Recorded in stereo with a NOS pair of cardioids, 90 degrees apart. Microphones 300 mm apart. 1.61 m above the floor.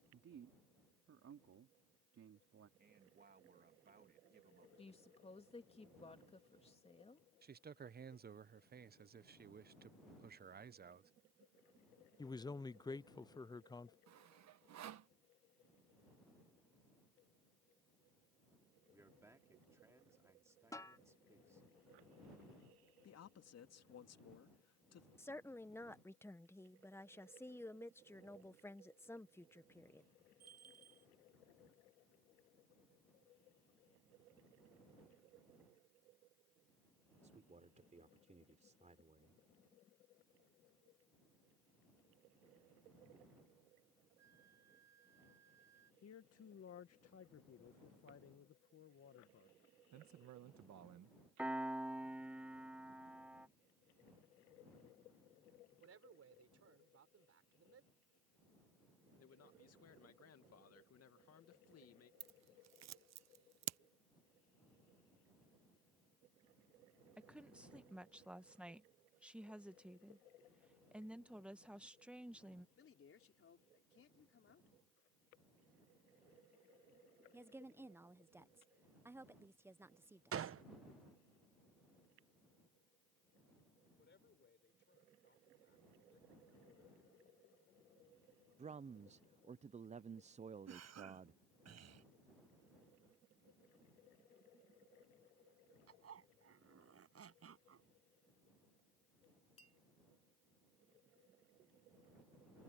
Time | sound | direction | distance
0.1 | a man speaking | 55° right | ?
2.8 | a man speaking | 35° right | ?
4.8 | a woman speaking | 20° left | ?
7.4 | a man speaking | 35° right | ?
12.2 | a man speaking | 15° left | ?
14.1 | sawing | 65° right | ?
18.9 | a man speaking | 10° right | ?
20.7 | a snare drum | 10° left | ?
23.0 | a man speaking | 55° left | ?
25.2 | a woman speaking | 10° left | ?
30.4 | a bell | 55° right | ?
37.2 | a man speaking | 25° right | ?
44.2 | a flute | 60° right | ?
46.0 | a man speaking | 55° left | ?
49.9 | a man speaking | 70° right | ?
51.4 | a piano | 5° right | ?
55.8 | a man speaking | 55° right | ?
59.2 | a man speaking | 55° left | ?
62.2 | scissors | 65° right | ?
67.2 | a woman speaking | 5° right | ?
72.8 | a man speaking | 45° left | ?
77.3 | a woman speaking | 10° right | ?
80.3 | a gunshot | 50° right | ?
84.0 | a man speaking | 35° left | ?
88.6 | a man speaking | 25° right | ?
90.7 | a cough | 60° right | ?
95.9 | a zipper | 50° right | ?
99.6 | a clink | 50° left | ?